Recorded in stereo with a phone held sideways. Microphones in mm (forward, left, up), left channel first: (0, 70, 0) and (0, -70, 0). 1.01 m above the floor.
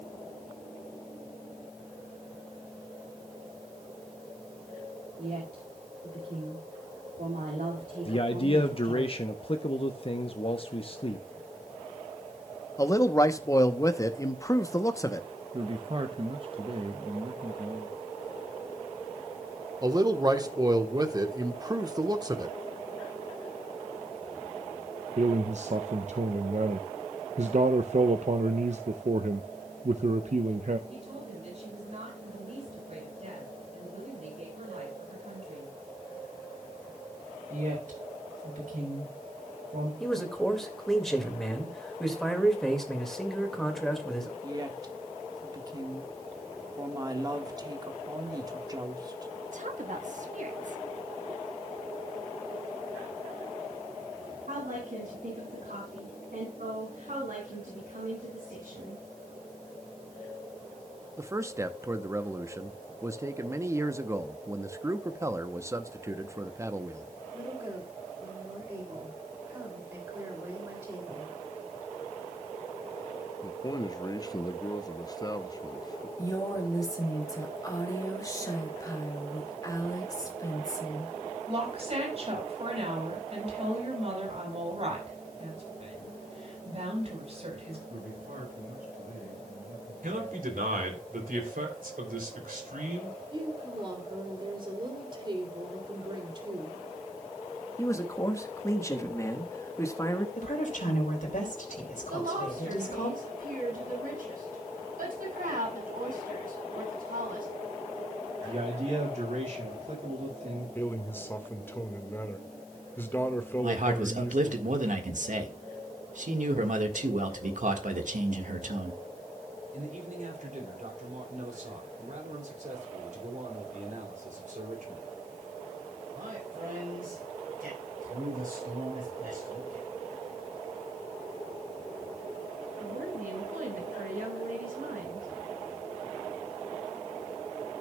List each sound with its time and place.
5.2 s a woman speaking: 80° right, 2.5 m
8.1 s a man speaking: 40° left (ahead or behind), 0.7 m
12.8 s a man speaking: 25° left (ahead or behind), 0.8 m
15.5 s a man speaking: 40° right (ahead or behind), 0.7 m
19.8 s a man speaking: 30° right (ahead or behind), 0.9 m
25.2 s a man speaking: 55° right (ahead or behind), 0.5 m
30.9 s a woman speaking: 55° right (ahead or behind), 7.5 m
37.5 s a woman speaking: 65° right (ahead or behind), 7.5 m
40.0 s a man speaking: 5° left (ahead or behind), 1.8 m
44.4 s a woman speaking: 30° right (ahead or behind), 1.4 m
49.5 s a woman speaking: 60° right (ahead or behind), 1.5 m
54.5 s a woman speaking: 75° right (ahead or behind), 5.5 m
61.2 s a man speaking: 20° right (ahead or behind), 0.6 m
67.3 s a woman speaking: 30° right (ahead or behind), 3 m
73.4 s a man speaking: 25° left (ahead or behind), 0.7 m
76.2 s a woman speaking: 25° left (ahead or behind), 2.5 m
81.5 s a woman speaking: 50° right (ahead or behind), 5.5 m
87.9 s a man speaking: 85° right, 6.5 m
90.0 s a man speaking: 80° right, 3 m
93.3 s a woman speaking: 35° right (ahead or behind), 3 m
97.8 s a man speaking: 20° left (ahead or behind), 1.3 m
100.3 s a woman speaking: 65° left (ahead or behind), 3.5 m
102.1 s a woman speaking: 85° right, 7 m
108.4 s a man speaking: 55° right (ahead or behind), 5 m
110.8 s a man speaking: 15° left (ahead or behind), 1.4 m
113.6 s a man speaking: 65° right (ahead or behind), 1.5 m
119.7 s a man speaking: 60° right (ahead or behind), 2.5 m
126.2 s a man speaking: 75° right (ahead or behind), 5 m
132.8 s a woman speaking: 75° right (ahead or behind), 4.5 m